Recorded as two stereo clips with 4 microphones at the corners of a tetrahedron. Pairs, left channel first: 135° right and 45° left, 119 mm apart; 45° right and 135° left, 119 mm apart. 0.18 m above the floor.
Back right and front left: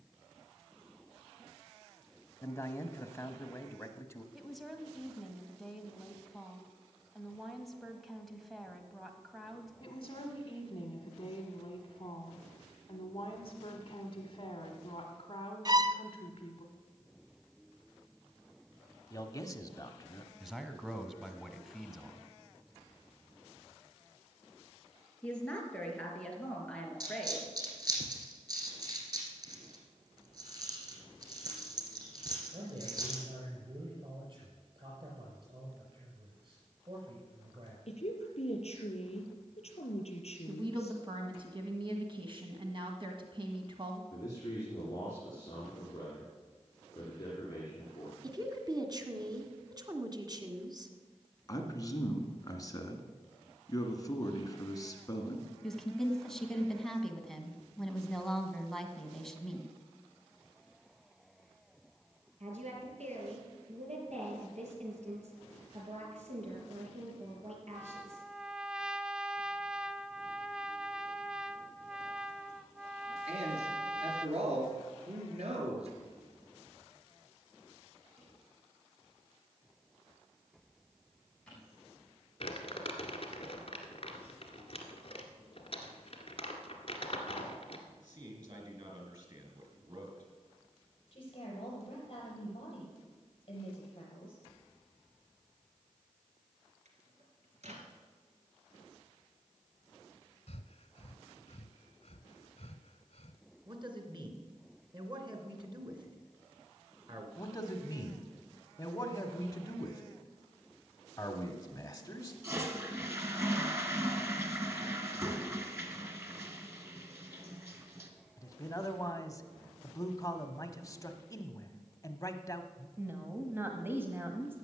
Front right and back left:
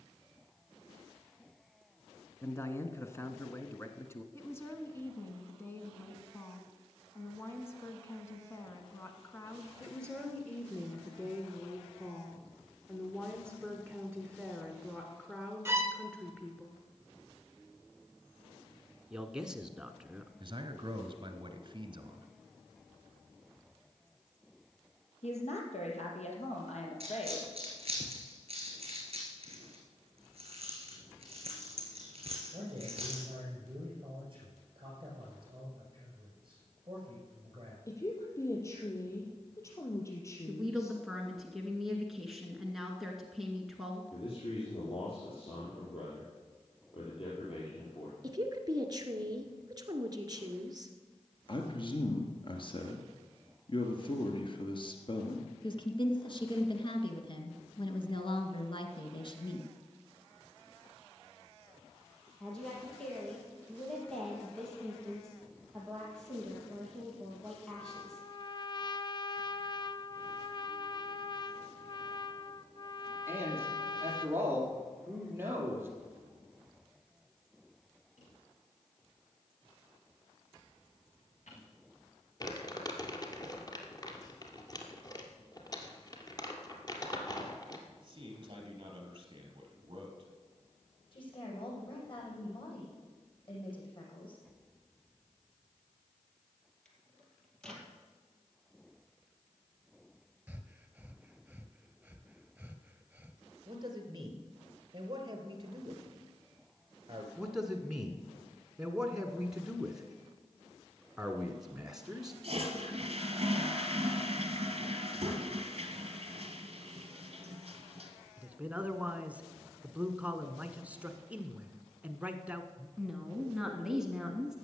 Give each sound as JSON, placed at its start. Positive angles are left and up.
{"t": 2.4, "sound": "a man speaking", "azimuth_deg": -90, "distance_m": 1.1}
{"t": 4.3, "sound": "a woman speaking", "azimuth_deg": -45, "distance_m": 1.6}
{"t": 9.8, "sound": "a woman speaking", "azimuth_deg": -125, "distance_m": 1.4}
{"t": 15.7, "sound": "a violin", "azimuth_deg": 80, "distance_m": 0.9}
{"t": 19.1, "sound": "a man speaking", "azimuth_deg": -150, "distance_m": 1.1}
{"t": 20.4, "sound": "a man speaking", "azimuth_deg": 130, "distance_m": 1.4}
{"t": 25.2, "sound": "a woman speaking", "azimuth_deg": -55, "distance_m": 3.5}
{"t": 27.0, "sound": "a dropped coin", "azimuth_deg": 100, "distance_m": 3.5}
{"t": 32.5, "sound": "a man speaking", "azimuth_deg": 85, "distance_m": 8.0}
{"t": 37.9, "sound": "a woman speaking", "azimuth_deg": -105, "distance_m": 4.5}
{"t": 40.5, "sound": "a woman speaking", "azimuth_deg": 50, "distance_m": 1.7}
{"t": 44.1, "sound": "a man speaking", "azimuth_deg": -80, "distance_m": 4.0}
{"t": 48.2, "sound": "a woman speaking", "azimuth_deg": 90, "distance_m": 1.6}
{"t": 51.5, "sound": "a man speaking", "azimuth_deg": -80, "distance_m": 2.0}
{"t": 55.6, "sound": "a woman speaking", "azimuth_deg": -50, "distance_m": 1.8}
{"t": 62.4, "sound": "a woman speaking", "azimuth_deg": 40, "distance_m": 5.0}
{"t": 67.8, "sound": "a trumpet", "azimuth_deg": -35, "distance_m": 0.6}
{"t": 73.3, "sound": "a man speaking", "azimuth_deg": 65, "distance_m": 4.0}
{"t": 78.2, "sound": "a drawer", "azimuth_deg": -55, "distance_m": 8.0}
{"t": 82.4, "sound": "crumpling", "azimuth_deg": -100, "distance_m": 1.9}
{"t": 87.9, "sound": "a man speaking", "azimuth_deg": 90, "distance_m": 3.5}
{"t": 91.1, "sound": "a woman speaking", "azimuth_deg": -90, "distance_m": 6.5}
{"t": 96.8, "sound": "a microwave", "azimuth_deg": 40, "distance_m": 2.5}
{"t": 100.5, "sound": "breathing", "azimuth_deg": -150, "distance_m": 1.0}
{"t": 103.7, "sound": "a man speaking", "azimuth_deg": 90, "distance_m": 2.5}
{"t": 107.4, "sound": "a man speaking", "azimuth_deg": -150, "distance_m": 1.2}
{"t": 112.4, "sound": "a toilet flushing", "azimuth_deg": 110, "distance_m": 1.9}
{"t": 118.4, "sound": "a man speaking", "azimuth_deg": -160, "distance_m": 1.1}
{"t": 123.0, "sound": "a woman speaking", "azimuth_deg": 60, "distance_m": 1.4}